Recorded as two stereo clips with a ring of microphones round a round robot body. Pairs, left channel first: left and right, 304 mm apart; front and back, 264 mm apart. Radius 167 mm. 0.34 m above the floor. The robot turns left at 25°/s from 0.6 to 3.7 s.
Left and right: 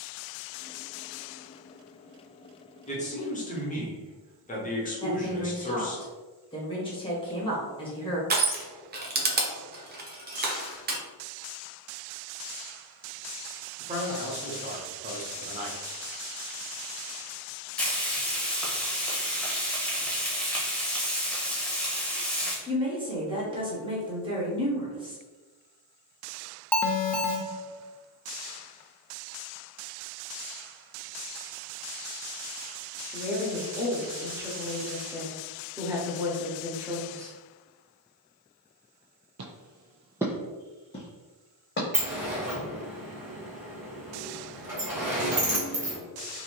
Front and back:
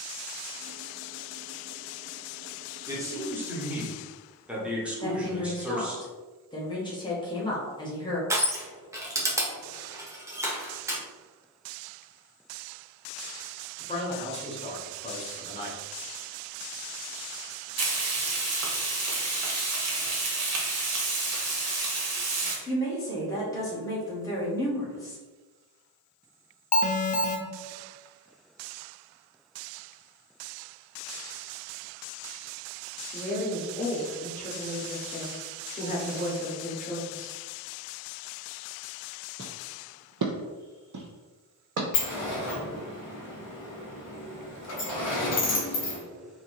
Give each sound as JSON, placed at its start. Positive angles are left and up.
{"t": 2.9, "sound": "a man speaking", "azimuth_deg": 120, "distance_m": 1.0}
{"t": 5.0, "sound": "a woman speaking", "azimuth_deg": 45, "distance_m": 1.3}
{"t": 8.3, "sound": "crushing", "azimuth_deg": -110, "distance_m": 0.8}
{"t": 13.8, "sound": "a man speaking", "azimuth_deg": -45, "distance_m": 0.9}
{"t": 17.8, "sound": "frying", "azimuth_deg": 175, "distance_m": 0.8}
{"t": 22.7, "sound": "a woman speaking", "azimuth_deg": -50, "distance_m": 1.0}
{"t": 26.7, "sound": "an alarm", "azimuth_deg": 10, "distance_m": 0.6}
{"t": 33.1, "sound": "a woman speaking", "azimuth_deg": -15, "distance_m": 0.9}
{"t": 39.4, "sound": "footsteps", "azimuth_deg": -120, "distance_m": 0.6}
{"t": 41.9, "sound": "a sliding door", "azimuth_deg": -25, "distance_m": 1.4}